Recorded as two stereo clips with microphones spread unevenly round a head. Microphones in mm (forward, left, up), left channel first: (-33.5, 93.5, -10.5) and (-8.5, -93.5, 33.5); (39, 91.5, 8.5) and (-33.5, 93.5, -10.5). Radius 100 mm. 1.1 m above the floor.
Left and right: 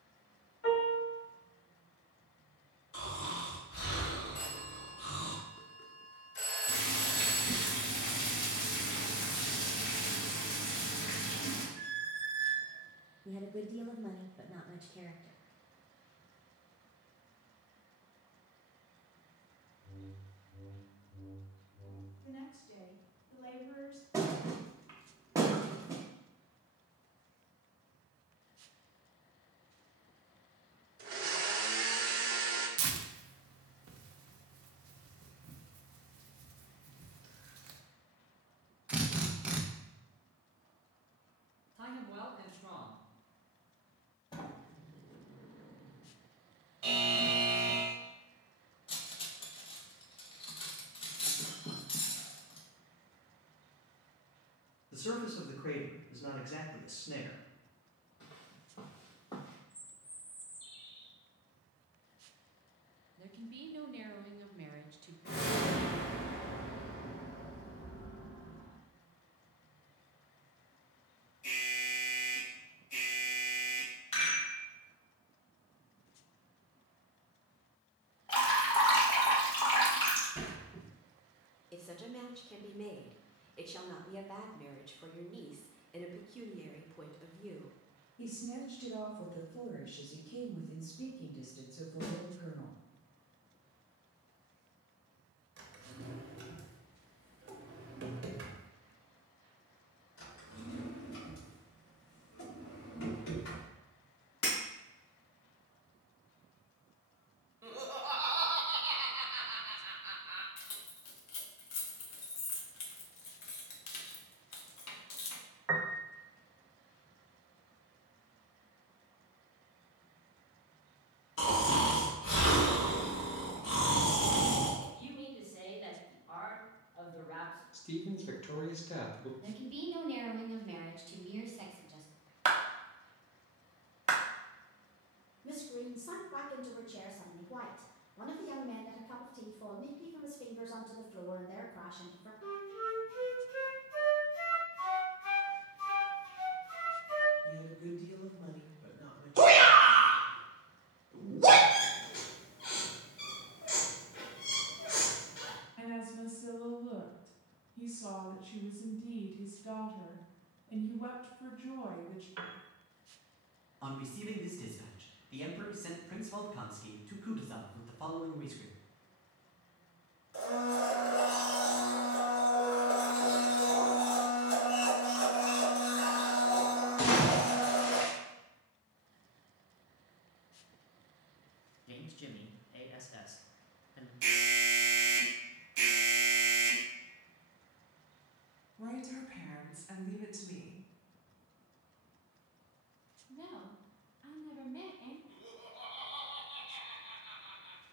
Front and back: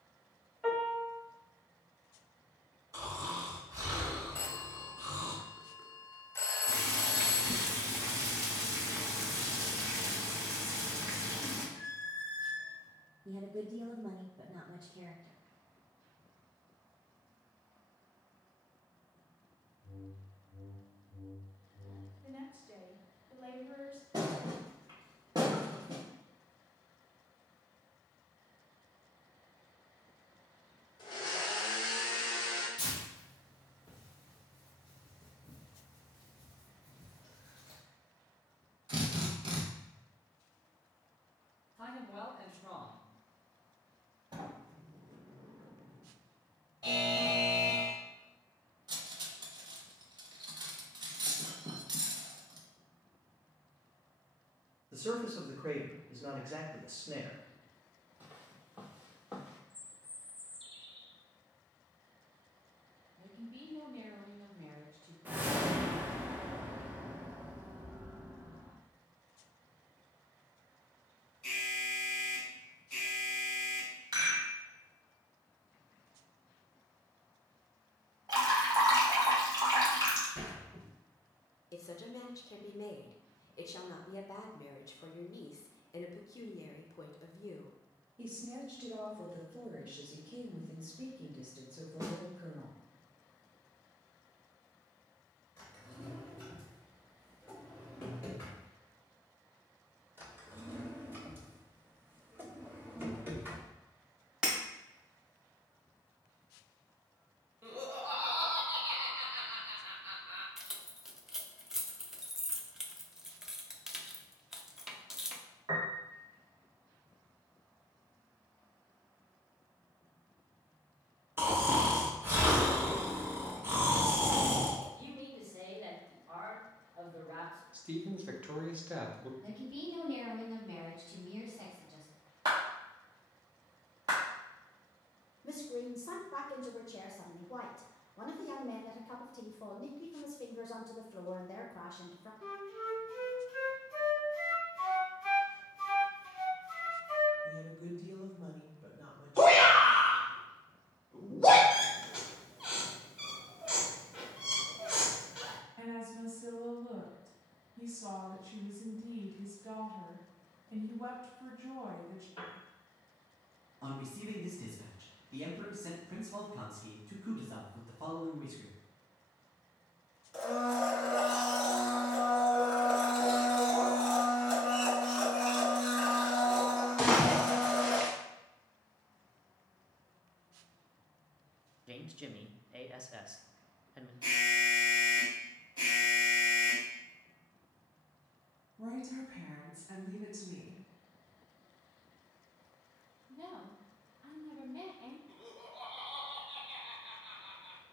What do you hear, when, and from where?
0.6 s a piano: 95° left, 1.4 m
2.9 s snoring: 135° left, 1.8 m
4.3 s a phone ringing: 60° left, 0.8 m
6.7 s boiling: 135° left, 1.6 m
11.8 s a squeak: 90° right, 0.8 m
13.2 s a woman speaking: 175° right, 0.5 m
19.8 s a whoosh: 175° right, 1.1 m
22.2 s a woman speaking: 110° left, 1.5 m
24.1 s a thud: 140° right, 0.8 m
31.0 s a blender: 35° right, 0.6 m
32.8 s tearing paper: 65° right, 0.6 m
38.9 s a drill: 165° right, 0.5 m
41.8 s a man speaking: 115° right, 1.0 m
44.3 s a sliding door: 170° left, 0.8 m
46.8 s a buzzer: 130° right, 1.4 m
48.9 s cutlery clinking: 165° left, 0.6 m
54.9 s a man speaking: 130° left, 1.2 m
58.2 s footsteps: 110° left, 1.5 m; by 59.6 s 25° right, 1.1 m
59.7 s a bird: 90° left, 1.8 m
63.2 s a woman speaking: 125° right, 0.5 m
65.2 s a whoosh: 120° left, 0.9 m
71.4 s an alarm: 90° left, 1.9 m
74.1 s a rattle: 160° left, 1.5 m
78.3 s dripping: 170° left, 1.3 m
80.3 s a sliding door: 120° right, 0.7 m
81.7 s a woman speaking: 30° left, 0.6 m
88.2 s a woman speaking: 110° left, 1.5 m
92.0 s a snare drum: 135° left, 1.4 m
95.6 s a drawer: 65° right, 0.7 m
100.2 s a drawer: 115° left, 1.5 m
104.4 s breaking glass: 95° left, 1.4 m
107.6 s laughter: 170° right, 0.9 m
110.6 s keys jangling: 85° left, 0.6 m
115.7 s a piano: 165° right, 0.6 m
121.4 s snoring: 115° left, 1.2 m
125.0 s a man speaking: 135° left, 1.9 m
127.7 s a man speaking: 130° left, 0.9 m
129.4 s a woman speaking: 145° right, 1.2 m
132.4 s a clap: 140° right, 0.8 m
135.4 s a woman speaking: 45° left, 0.7 m
142.4 s a flute: 85° left, 1.5 m
147.4 s a woman speaking: 140° left, 1.9 m
149.4 s a shout: 90° right, 0.6 m
151.7 s a squeak: 85° left, 1.1 m
155.8 s a woman speaking: 145° left, 1.9 m
162.4 s a piano: 70° right, 0.7 m
163.8 s a man speaking: 175° right, 1.3 m
170.3 s a blender: 85° left, 1.6 m
177.0 s a splash: 80° left, 1.3 m
181.9 s a man speaking: 100° left, 0.6 m
184.2 s an alarm: 115° right, 0.6 m
188.8 s a woman speaking: straight behind, 1.3 m
193.3 s a woman speaking: 170° left, 1.4 m
195.3 s laughter: 90° left, 1.7 m